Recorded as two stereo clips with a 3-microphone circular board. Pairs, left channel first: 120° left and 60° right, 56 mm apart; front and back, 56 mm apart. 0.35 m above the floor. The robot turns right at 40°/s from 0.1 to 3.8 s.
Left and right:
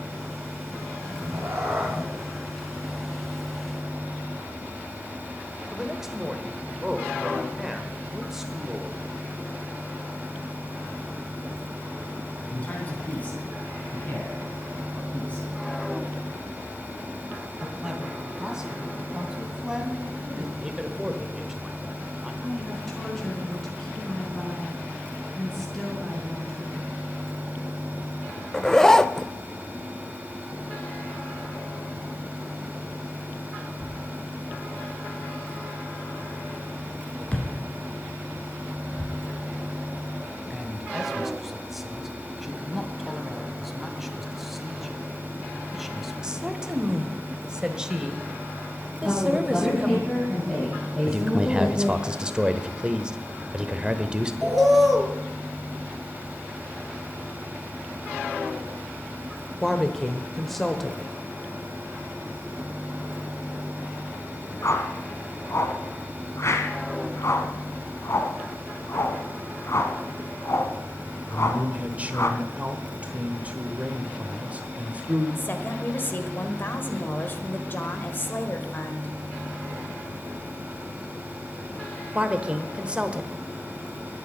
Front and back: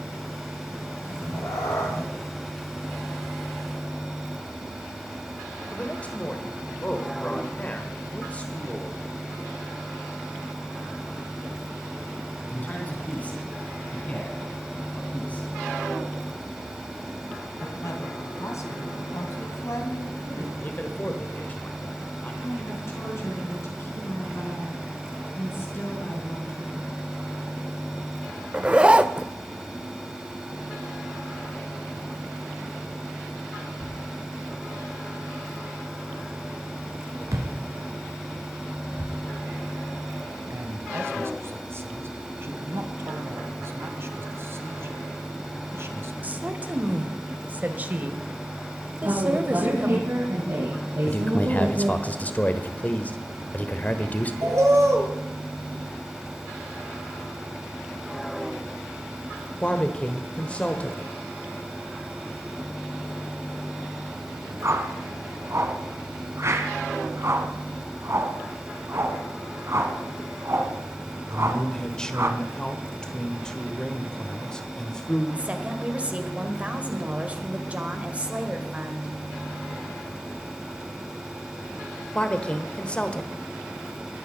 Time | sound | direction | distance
1.0 | a cat meowing | 45° right | 4.5 m
5.7 | a man speaking | 10° left | 1.3 m
12.5 | a man speaking | 60° left | 3.5 m
17.6 | a man speaking | 15° left | 2 m
20.6 | a man speaking | 10° left | 1.6 m
22.4 | a woman speaking | 35° left | 5 m
28.5 | a zipper | straight behind | 0.6 m
33.8 | a thud | 170° right | 2.5 m
40.5 | a man speaking | 145° right | 1.8 m
46.2 | a woman speaking | 130° right | 1.4 m
49.0 | a woman speaking | 160° right | 5.5 m
51.1 | a man speaking | 5° right | 1.0 m
54.4 | a bird | 150° right | 1.8 m
59.6 | a woman speaking | 35° left | 0.9 m
64.6 | a whoosh | 150° left | 1.7 m
71.3 | a man speaking | 60° right | 1.3 m
75.3 | a woman speaking | 135° left | 1.6 m
82.2 | a woman speaking | 35° right | 1.1 m